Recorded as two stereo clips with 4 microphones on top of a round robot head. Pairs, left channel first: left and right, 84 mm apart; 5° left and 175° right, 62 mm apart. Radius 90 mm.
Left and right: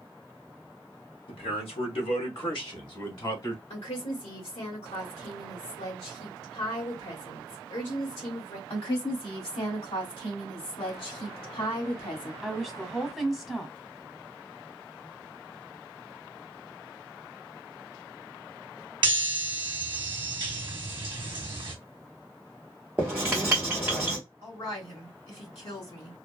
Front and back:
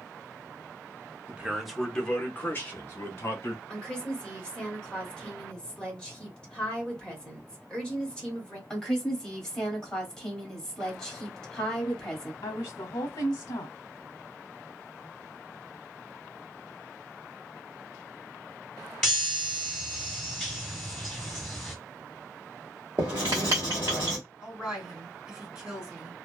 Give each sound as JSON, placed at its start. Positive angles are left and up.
{"t": 1.3, "sound": "a man speaking", "azimuth_deg": 120, "distance_m": 0.8}
{"t": 3.7, "sound": "a woman speaking", "azimuth_deg": 85, "distance_m": 1.4}
{"t": 8.7, "sound": "a woman speaking", "azimuth_deg": 85, "distance_m": 1.7}
{"t": 12.4, "sound": "a woman speaking", "azimuth_deg": 10, "distance_m": 0.6}
{"t": 19.0, "sound": "a chime", "azimuth_deg": -80, "distance_m": 0.9}
{"t": 23.0, "sound": "writing", "azimuth_deg": -160, "distance_m": 1.0}
{"t": 24.4, "sound": "a woman speaking", "azimuth_deg": 105, "distance_m": 1.9}